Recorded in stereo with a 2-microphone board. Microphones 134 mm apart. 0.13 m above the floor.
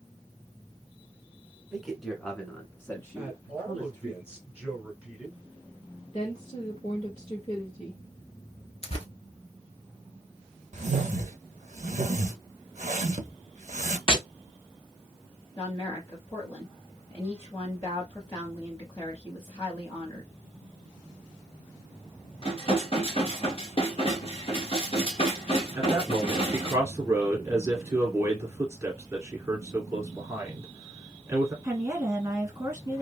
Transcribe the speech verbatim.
Make it your oven on, said she. At all events, Joe repeated. Dense to the point of stupidity. John Merrick of Portland, and each one bowed profoundly and declared he was highly honored. At that moment, she crossed the road as if to avoid the footsteps that she heard so close behind. And with Henrietta and I, of course, knew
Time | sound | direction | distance
1.7 | a man speaking | 5° right (ahead or behind) | 1.3 m
3.1 | a man speaking | 5° right (ahead or behind) | 1.1 m
6.1 | a woman speaking | 45° left (ahead or behind) | 1.6 m
8.8 | tearing paper | 50° left (ahead or behind) | 0.7 m
10.7 | a whoosh | 65° right (ahead or behind) | 0.6 m
14.1 | tapping | 40° left (ahead or behind) | 0.7 m
15.6 | a woman speaking | 30° left (ahead or behind) | 1.8 m
22.4 | dishes clattering | 45° left (ahead or behind) | 1.3 m
25.8 | a man speaking | 20° right (ahead or behind) | 1.7 m
31.6 | a woman speaking | 20° right (ahead or behind) | 1.8 m